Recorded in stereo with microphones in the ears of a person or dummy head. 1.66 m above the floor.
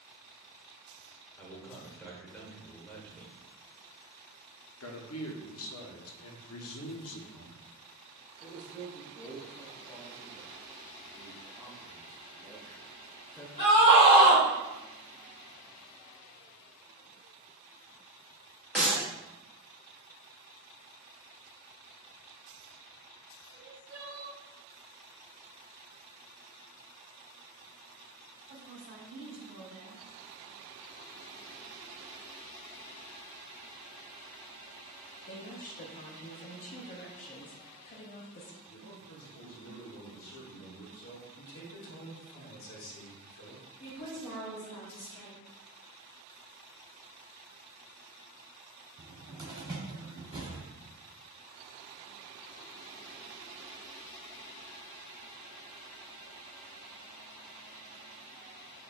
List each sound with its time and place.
1.4 s a man speaking: 10° left (ahead or behind), 1.0 m
4.8 s a man speaking: 80° left, 0.6 m
8.4 s a man speaking: 10° left (ahead or behind), 0.5 m
13.6 s a scream: 35° left (ahead or behind), 1.8 m
18.8 s a clap: 5° right (ahead or behind), 0.7 m
23.5 s crying: 65° right (ahead or behind), 1.9 m
28.5 s a woman speaking: 55° right (ahead or behind), 1.8 m
35.3 s a woman speaking: 35° left (ahead or behind), 0.5 m
38.7 s a man speaking: 85° left, 0.9 m
41.4 s a man speaking: 75° left (ahead or behind), 1.1 m
43.8 s a woman speaking: 35° left (ahead or behind), 0.8 m
49.0 s a cupboard door: 25° right (ahead or behind), 1.0 m